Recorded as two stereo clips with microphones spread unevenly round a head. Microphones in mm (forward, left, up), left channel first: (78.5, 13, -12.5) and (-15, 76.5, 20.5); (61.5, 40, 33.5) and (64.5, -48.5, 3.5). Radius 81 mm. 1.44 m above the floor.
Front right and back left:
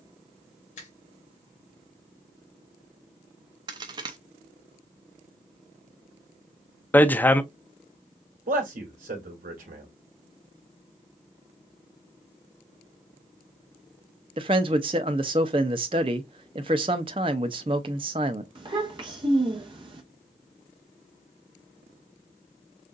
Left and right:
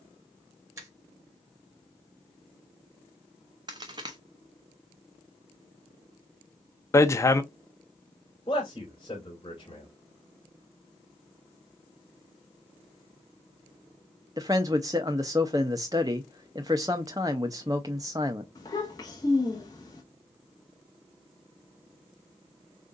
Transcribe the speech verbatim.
Sledgehammer. Bless you, said the rich man. The friends would sit on the sofa in the study, and for some time would smoke in silence. Puppy.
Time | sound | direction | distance
0.8 | a finger snap | 30° right | 2.5 m
3.7 | a crack | 160° right | 0.5 m
6.9 | hammering | 50° left | 0.7 m
8.5 | a man speaking | 155° left | 2.5 m
14.4 | a man speaking | 160° right | 0.6 m
18.6 | a child speaking | 135° left | 1.2 m